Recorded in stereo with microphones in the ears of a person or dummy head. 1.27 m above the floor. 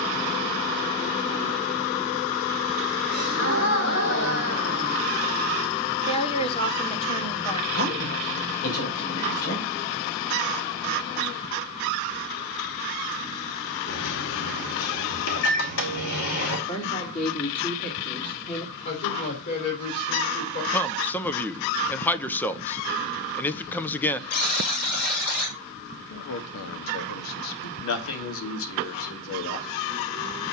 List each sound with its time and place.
3.1 s a gasp: 60° left (ahead or behind), 1.9 m
6.1 s a woman speaking: 30° left (ahead or behind), 1.6 m
7.7 s a woman speaking: 70° left (ahead or behind), 5 m
13.9 s a microwave: 70° left (ahead or behind), 2.5 m
16.7 s a woman speaking: 25° left (ahead or behind), 2.5 m
18.9 s a man speaking: 45° left (ahead or behind), 4.5 m
20.7 s a man speaking: 5° left (ahead or behind), 0.7 m
24.3 s a buzzer: 90° left, 3.5 m
26.1 s a man speaking: 80° left, 1.5 m
27.8 s a man speaking: 75° left (ahead or behind), 1.7 m